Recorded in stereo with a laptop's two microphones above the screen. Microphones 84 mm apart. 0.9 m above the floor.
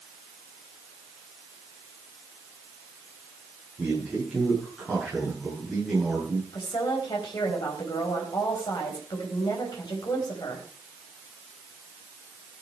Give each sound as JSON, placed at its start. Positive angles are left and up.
{"t": 3.8, "sound": "a man speaking", "side_deg": 5, "distance_m": 9.5}
{"t": 6.5, "sound": "a woman speaking", "side_deg": 55, "distance_m": 4.0}